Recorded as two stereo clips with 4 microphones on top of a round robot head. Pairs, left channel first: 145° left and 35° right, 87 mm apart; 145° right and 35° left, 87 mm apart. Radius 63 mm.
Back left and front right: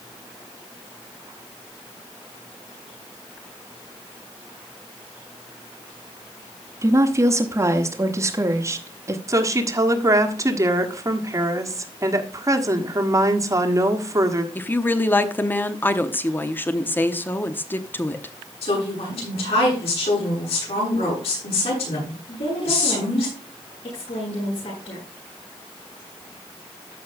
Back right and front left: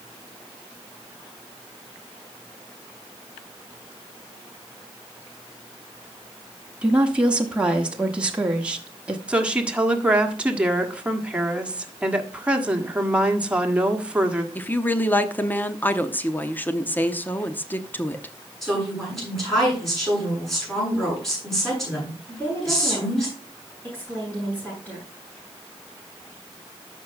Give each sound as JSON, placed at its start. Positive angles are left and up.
{"t": 6.8, "sound": "a woman speaking", "azimuth_deg": -30, "distance_m": 1.2}
{"t": 9.3, "sound": "a woman speaking", "azimuth_deg": -30, "distance_m": 1.5}
{"t": 14.6, "sound": "a woman speaking", "azimuth_deg": 175, "distance_m": 0.9}
{"t": 18.6, "sound": "a woman speaking", "azimuth_deg": 130, "distance_m": 8.0}
{"t": 22.3, "sound": "a woman speaking", "azimuth_deg": 145, "distance_m": 8.0}